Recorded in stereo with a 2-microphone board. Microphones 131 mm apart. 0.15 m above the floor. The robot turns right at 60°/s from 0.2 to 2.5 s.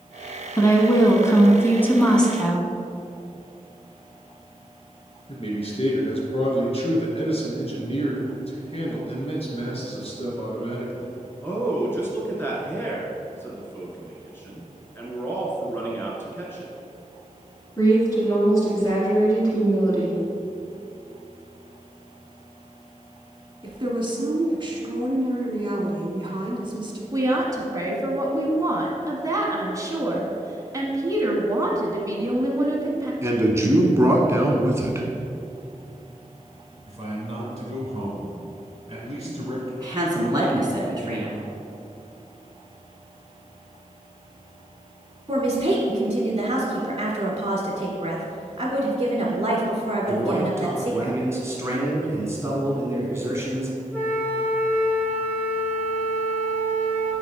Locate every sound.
0.6 s a woman speaking: 20° left (ahead or behind), 1.0 m; by 2.7 s centre (ahead or behind), 1.0 m
5.3 s a man speaking: 45° left (ahead or behind), 1.8 m
11.4 s a man speaking: 15° left (ahead or behind), 1.9 m
17.8 s a woman speaking: 25° left (ahead or behind), 2.5 m
23.6 s a woman speaking: 35° right (ahead or behind), 1.3 m
27.1 s a woman speaking: 25° right (ahead or behind), 1.1 m
33.2 s a man speaking: 20° right (ahead or behind), 1.1 m
36.9 s a man speaking: 30° right (ahead or behind), 1.9 m
39.8 s a woman speaking: 30° right (ahead or behind), 1.6 m
45.3 s a woman speaking: 35° right (ahead or behind), 1.2 m
50.1 s a man speaking: 20° right (ahead or behind), 1.6 m
53.9 s a flute: 15° left (ahead or behind), 2 m